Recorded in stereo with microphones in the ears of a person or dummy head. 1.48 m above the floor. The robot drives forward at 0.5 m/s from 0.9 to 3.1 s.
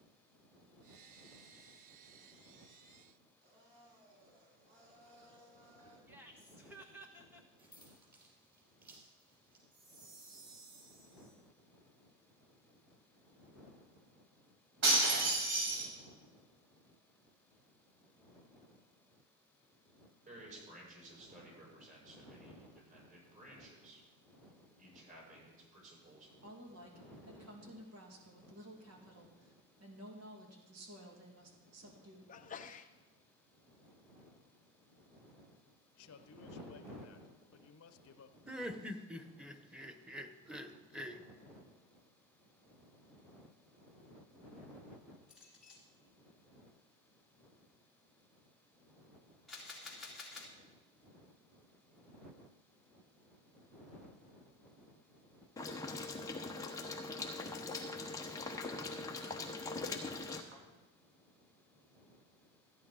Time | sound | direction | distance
3.4 | a blender | 50° right (ahead or behind) | 4.5 m
6.1 | laughter | 10° right (ahead or behind) | 1.4 m
7.6 | keys jangling | 15° right (ahead or behind) | 3 m
9.7 | a chime | 50° right (ahead or behind) | 3 m
14.8 | breaking glass | 70° right (ahead or behind) | 4 m
20.2 | a man speaking | 45° right (ahead or behind) | 7.5 m
26.4 | a woman speaking | 75° right (ahead or behind) | 2.5 m
32.3 | a sneeze | 40° left (ahead or behind) | 0.7 m
36.0 | a man speaking | 70° left (ahead or behind) | 0.8 m
38.5 | laughter | 5° right (ahead or behind) | 1.1 m
45.3 | a clink | 5° right (ahead or behind) | 2.5 m
49.5 | a camera shutter | centre (ahead or behind) | 2 m
55.6 | boiling | 20° left (ahead or behind) | 1.0 m
60.5 | a thud | 65° right (ahead or behind) | 3.5 m